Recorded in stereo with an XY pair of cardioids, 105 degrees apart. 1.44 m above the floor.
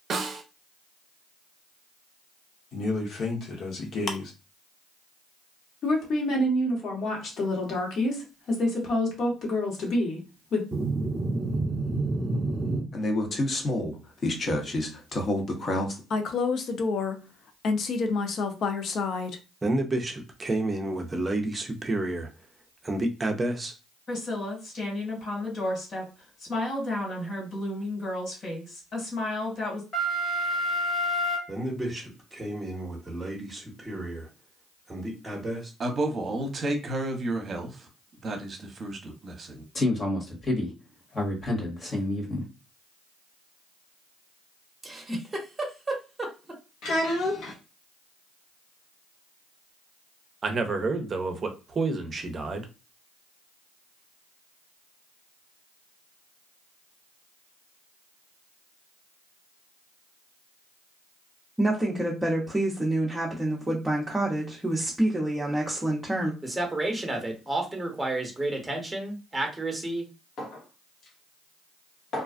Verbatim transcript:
He nearly fainted as he gazed. Two or three men in uniform watched the little darkies, as they supposed both the girls to be, with... And they were too small, these churches, to hold the crowds. I closed the door and seated myself by her side. Then the bishop came in with the lady superior, and the abbess... Priscilla, standing upon the doorstep, smiled down on her blooming girl's face, a smile that was... Then the bishop came in with the lady superior, and the abbess... Above all, take care of your health. That is the first of blessing. Seems almost a pity. I repented the same evening. I never heard, though, of what poison she died. Nothing could have better pleased the new inhabitant of Woodbine Cottage, who was speedily on excellent terms. The separation of it often requires great attention, accuracy,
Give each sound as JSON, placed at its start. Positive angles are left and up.
{"t": 0.1, "sound": "a snare drum", "azimuth_deg": -50, "distance_m": 0.6}
{"t": 2.7, "sound": "a man speaking", "azimuth_deg": 65, "distance_m": 0.9}
{"t": 4.1, "sound": "ticking", "azimuth_deg": 45, "distance_m": 0.6}
{"t": 5.8, "sound": "a woman speaking", "azimuth_deg": 60, "distance_m": 1.2}
{"t": 10.7, "sound": "breathing", "azimuth_deg": -25, "distance_m": 1.0}
{"t": 12.9, "sound": "a man speaking", "azimuth_deg": 40, "distance_m": 0.9}
{"t": 16.1, "sound": "a woman speaking", "azimuth_deg": 60, "distance_m": 0.6}
{"t": 19.6, "sound": "a man speaking", "azimuth_deg": -20, "distance_m": 0.6}
{"t": 24.1, "sound": "a woman speaking", "azimuth_deg": 50, "distance_m": 1.8}
{"t": 29.9, "sound": "a flute", "azimuth_deg": 40, "distance_m": 1.4}
{"t": 31.5, "sound": "a man speaking", "azimuth_deg": -20, "distance_m": 0.9}
{"t": 35.8, "sound": "a man speaking", "azimuth_deg": -40, "distance_m": 0.8}
{"t": 39.8, "sound": "a man speaking", "azimuth_deg": 35, "distance_m": 1.3}
{"t": 44.8, "sound": "a giggle", "azimuth_deg": -20, "distance_m": 0.9}
{"t": 46.8, "sound": "a child speaking", "azimuth_deg": 70, "distance_m": 0.9}
{"t": 50.4, "sound": "a man speaking", "azimuth_deg": -40, "distance_m": 0.6}
{"t": 61.6, "sound": "a woman speaking", "azimuth_deg": -10, "distance_m": 0.7}
{"t": 66.4, "sound": "a man speaking", "azimuth_deg": -10, "distance_m": 1.0}
{"t": 70.4, "sound": "a clink", "azimuth_deg": 60, "distance_m": 0.9}